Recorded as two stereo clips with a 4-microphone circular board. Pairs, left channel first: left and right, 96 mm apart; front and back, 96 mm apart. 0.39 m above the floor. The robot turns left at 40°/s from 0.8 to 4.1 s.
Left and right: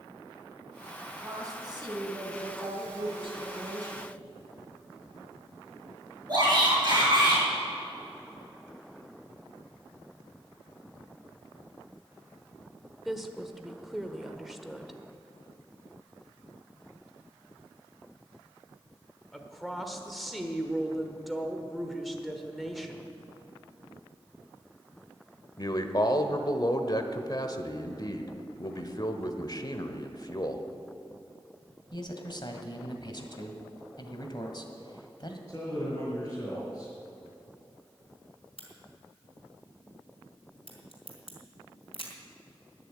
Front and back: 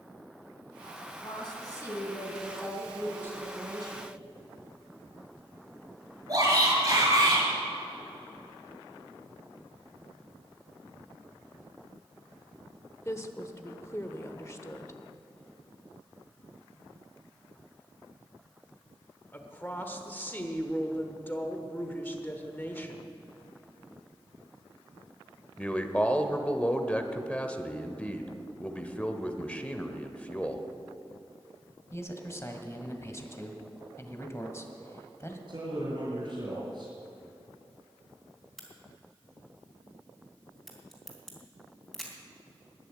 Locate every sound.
1.0 s a woman speaking: 20° right, 3 m; by 4.1 s 145° right, 3 m
6.3 s a shout: 145° right, 6 m
13.1 s a woman speaking: 5° right, 1.1 m
19.3 s a woman speaking: straight ahead, 1.3 m
25.6 s a man speaking: 70° left, 1.2 m
31.9 s a man speaking: 60° left, 1.9 m
35.5 s a man speaking: 160° left, 4.5 m
38.6 s a crack: 85° left, 3.5 m